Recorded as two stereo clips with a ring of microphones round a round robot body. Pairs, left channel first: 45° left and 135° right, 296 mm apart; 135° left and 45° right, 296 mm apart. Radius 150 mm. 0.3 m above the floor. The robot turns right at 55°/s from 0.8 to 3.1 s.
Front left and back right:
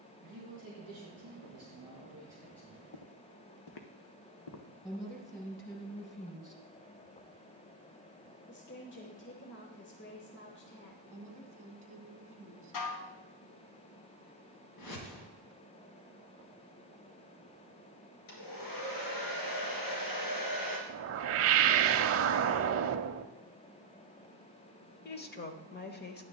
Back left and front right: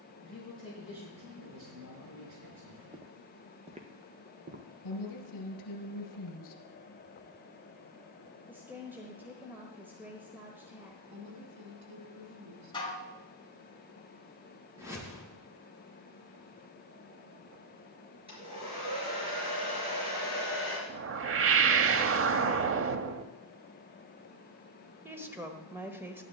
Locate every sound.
0.2 s a man speaking: 135° right, 4.5 m; by 2.8 s 25° right, 4.5 m
2.9 s footsteps: 30° left, 1.1 m; by 4.6 s 15° left, 1.7 m
4.8 s a woman speaking: 125° left, 2.5 m
8.5 s a woman speaking: 35° left, 1.2 m
11.1 s a woman speaking: 70° right, 2 m
12.7 s dishes clattering: 60° left, 1.8 m
14.8 s a whoosh: 35° left, 2.5 m
18.3 s a hair dryer: 25° left, 4.5 m
20.9 s a whoosh: 90° right, 0.6 m
25.1 s a woman speaking: 30° left, 1.1 m